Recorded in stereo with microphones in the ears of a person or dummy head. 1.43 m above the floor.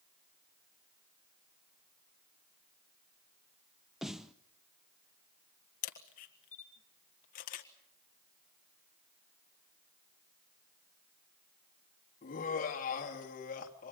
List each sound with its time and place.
4.0 s a snare drum: 5° right (ahead or behind), 0.7 m
5.8 s a camera shutter: 40° left (ahead or behind), 1.5 m
12.2 s laughter: 45° left (ahead or behind), 3 m